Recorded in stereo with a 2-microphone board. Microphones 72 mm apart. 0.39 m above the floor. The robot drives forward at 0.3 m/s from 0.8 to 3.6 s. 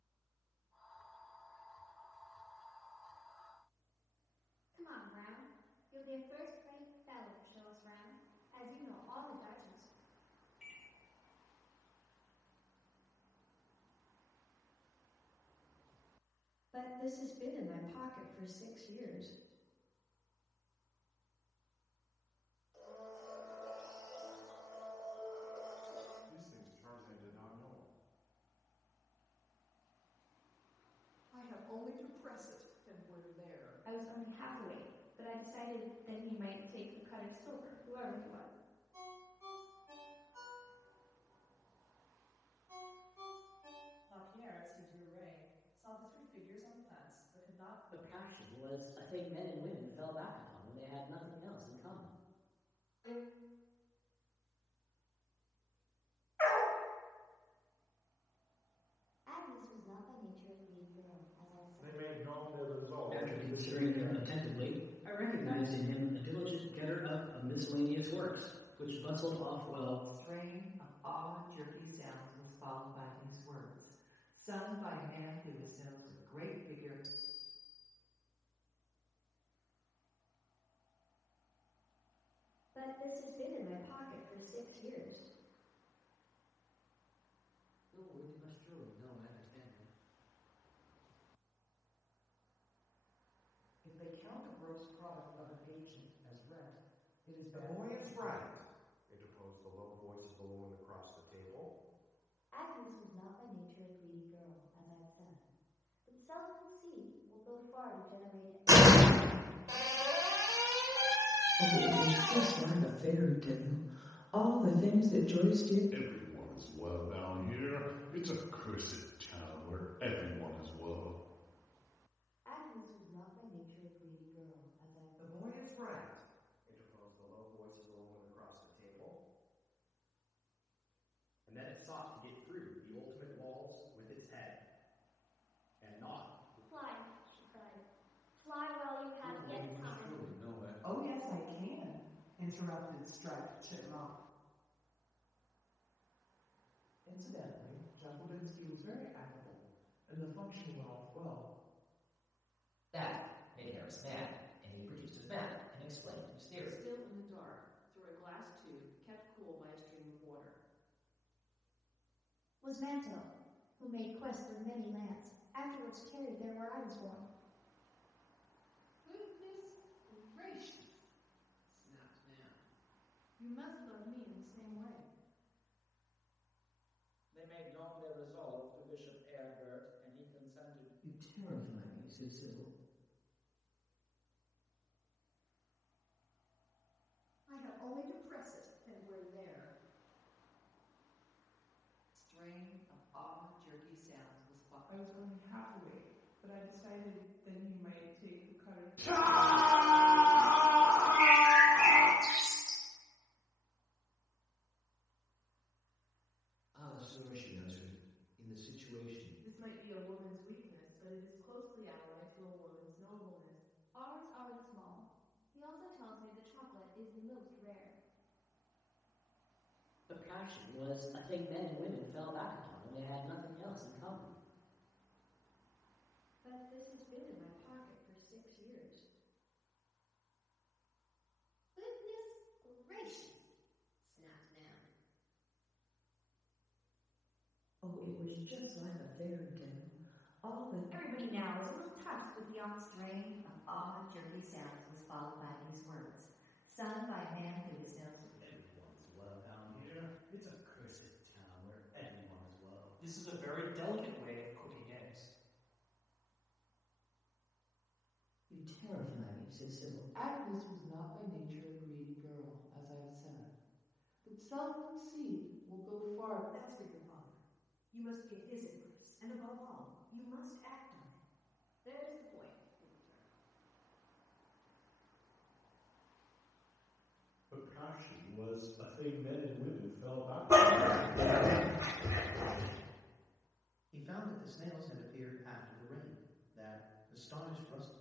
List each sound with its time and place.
4.7 s a woman speaking: 40° right (ahead or behind), 1.0 m
10.6 s a microwave: 5° right (ahead or behind), 1.0 m
16.7 s a woman speaking: 5° left (ahead or behind), 1.2 m
22.7 s a blender: 20° right (ahead or behind), 1.5 m
26.3 s a man speaking: 10° left (ahead or behind), 1.4 m
31.3 s a woman speaking: centre (ahead or behind), 0.9 m
33.9 s a woman speaking: 25° right (ahead or behind), 1.3 m
38.9 s a ringtone: 35° right (ahead or behind), 2.0 m
44.1 s a woman speaking: 5° right (ahead or behind), 1.9 m
47.9 s a man speaking: 25° right (ahead or behind), 1.5 m
53.0 s a violin: 50° left (ahead or behind), 0.5 m
56.4 s a dog barking: 25° left (ahead or behind), 0.7 m
59.3 s a woman speaking: 5° right (ahead or behind), 0.9 m
61.8 s a man speaking: 30° right (ahead or behind), 0.9 m
63.1 s a man speaking: 25° left (ahead or behind), 0.9 m
70.0 s a woman speaking: 25° right (ahead or behind), 1.3 m
77.0 s a bell: 15° right (ahead or behind), 1.2 m
82.8 s a woman speaking: 30° left (ahead or behind), 1.1 m
87.9 s a man speaking: 15° left (ahead or behind), 1.0 m
93.8 s a woman speaking: 25° left (ahead or behind), 1.5 m
97.5 s a man speaking: 30° right (ahead or behind), 0.9 m
102.5 s a woman speaking: 20° left (ahead or behind), 1.3 m
108.7 s a door slam: 50° right (ahead or behind), 0.7 m
111.6 s a woman speaking: 5° left (ahead or behind), 1.2 m
115.9 s a man speaking: 15° left (ahead or behind), 0.8 m
122.5 s a woman speaking: 30° left (ahead or behind), 1.0 m
125.2 s a man speaking: 30° right (ahead or behind), 1.5 m
131.5 s a man speaking: 25° left (ahead or behind), 0.9 m
136.7 s a woman speaking: 20° right (ahead or behind), 1.0 m
139.2 s a man speaking: 15° left (ahead or behind), 1.7 m
140.8 s a woman speaking: 45° right (ahead or behind), 1.9 m
147.1 s a woman speaking: 30° right (ahead or behind), 1.5 m
152.9 s a man speaking: 10° right (ahead or behind), 1.9 m
156.6 s a woman speaking: 10° left (ahead or behind), 1.0 m
162.6 s a woman speaking: 30° right (ahead or behind), 1.2 m
169.1 s a woman speaking: centre (ahead or behind), 1.5 m
173.4 s a woman speaking: centre (ahead or behind), 0.8 m
177.3 s a man speaking: 5° left (ahead or behind), 0.9 m
181.0 s a man speaking: 25° left (ahead or behind), 1.8 m
187.5 s a woman speaking: 20° left (ahead or behind), 2.0 m
192.2 s a woman speaking: centre (ahead or behind), 1.4 m
194.9 s a woman speaking: 40° right (ahead or behind), 1.4 m
199.0 s a scream: 25° left (ahead or behind), 1.3 m
201.1 s a bird: 5° right (ahead or behind), 1.9 m
206.7 s a man speaking: 15° right (ahead or behind), 1.0 m
209.4 s a woman speaking: 35° right (ahead or behind), 1.9 m
213.9 s a woman speaking: 25° right (ahead or behind), 1.5 m
220.1 s a man speaking: 15° left (ahead or behind), 1.0 m
226.4 s a woman speaking: 20° right (ahead or behind), 0.8 m
231.8 s a woman speaking: 10° left (ahead or behind), 2.0 m
237.8 s a woman speaking: 20° right (ahead or behind), 1.1 m
240.9 s a woman speaking: 20° right (ahead or behind), 0.8 m
242.8 s a woman speaking: 25° left (ahead or behind), 1.5 m
248.4 s a man speaking: 45° right (ahead or behind), 1.1 m
253.0 s a man speaking: centre (ahead or behind), 1.7 m
258.5 s a man speaking: 5° left (ahead or behind), 1.0 m
260.1 s a woman speaking: 10° right (ahead or behind), 1.0 m
266.5 s a woman speaking: 30° left (ahead or behind), 1.5 m
271.9 s a woman speaking: 25° left (ahead or behind), 0.9 m
277.5 s a man speaking: 40° right (ahead or behind), 1.7 m
280.5 s a dog barking: 40° right (ahead or behind), 1.7 m
283.9 s a man speaking: 5° right (ahead or behind), 1.2 m